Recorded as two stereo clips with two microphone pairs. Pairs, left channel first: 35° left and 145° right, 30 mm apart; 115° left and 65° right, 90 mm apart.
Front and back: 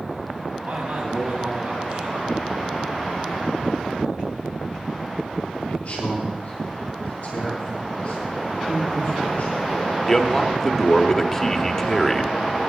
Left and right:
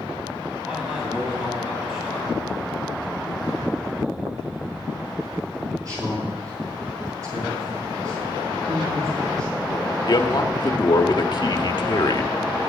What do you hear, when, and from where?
0.6 s a man speaking: 150° right, 5.5 m
5.7 s a man speaking: 20° right, 8.5 m
10.1 s a man speaking: 100° left, 1.0 m